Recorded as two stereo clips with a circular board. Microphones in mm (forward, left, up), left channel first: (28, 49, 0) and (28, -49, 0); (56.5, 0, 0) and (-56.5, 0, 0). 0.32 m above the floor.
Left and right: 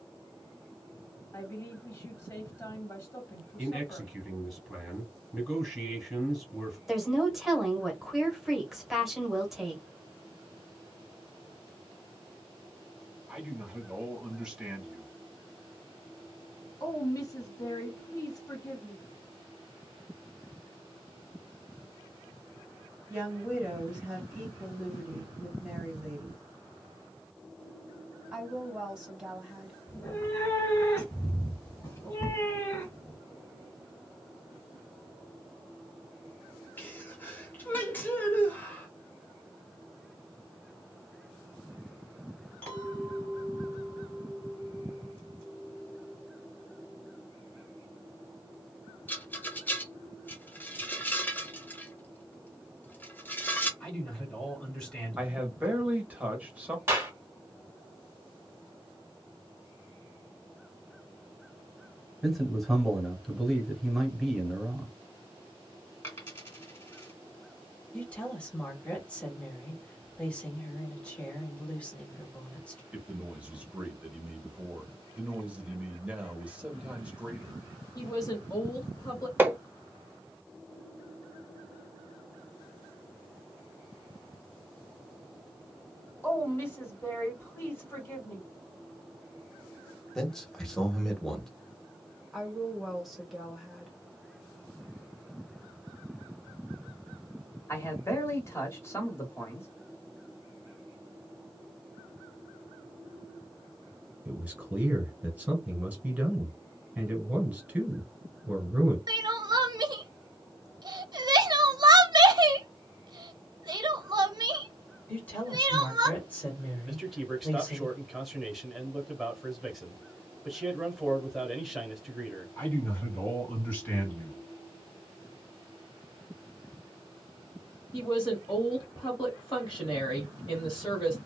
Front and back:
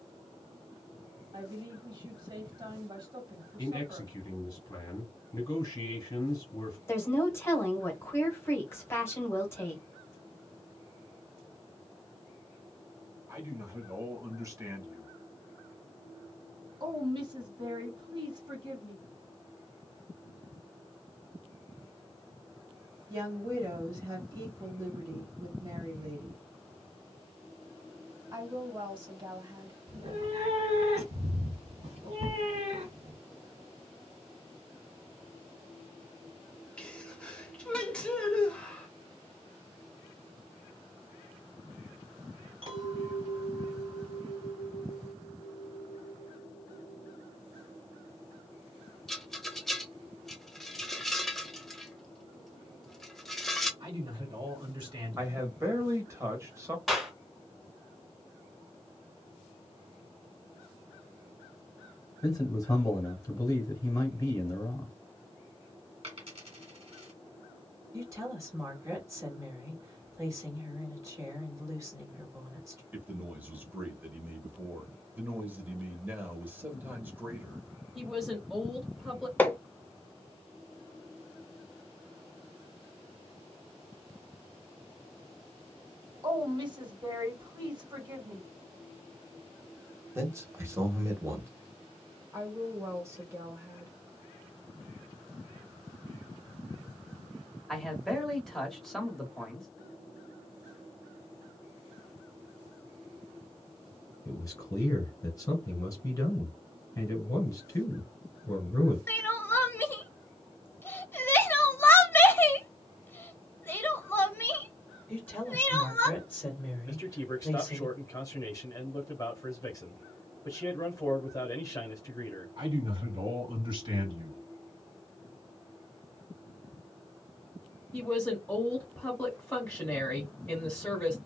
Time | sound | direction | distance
1.3 | a woman speaking | 150° left | 2.0 m
3.6 | a man speaking | 5° right | 1.3 m
6.9 | a woman speaking | 5° right | 1.2 m
13.3 | a man speaking | 170° right | 1.2 m
16.8 | a woman speaking | 140° left | 1.6 m
23.1 | a woman speaking | 165° right | 1.6 m
28.3 | a woman speaking | 170° right | 1.8 m
29.9 | a cat meowing | 155° left | 1.6 m
36.8 | a sneeze | 65° left | 0.9 m
42.6 | a clink | 160° left | 1.3 m
49.1 | a rattle | 85° left | 0.6 m
53.8 | a man speaking | 170° left | 1.7 m
55.2 | a man speaking | 150° right | 1.0 m
56.9 | a clap | 95° right | 1.1 m
62.2 | a man speaking | straight ahead | 1.2 m
66.0 | a dropped coin | 150° left | 1.6 m
67.9 | a woman speaking | 155° left | 1.4 m
72.9 | a man speaking | 145° right | 1.0 m
78.0 | a woman speaking | 95° left | 1.5 m
79.4 | hammering | 55° right | 0.5 m
86.2 | a woman speaking | 150° left | 1.9 m
90.2 | a man speaking | 170° left | 0.9 m
92.3 | a woman speaking | straight behind | 1.0 m
97.7 | a man speaking | 85° left | 1.0 m
104.2 | a man speaking | 25° right | 1.4 m
109.1 | crying | 65° right | 0.5 m
115.1 | a woman speaking | 45° left | 1.2 m
116.9 | a man speaking | 5° right | 1.1 m
122.6 | a man speaking | 160° left | 1.9 m
127.9 | a woman speaking | 70° left | 1.4 m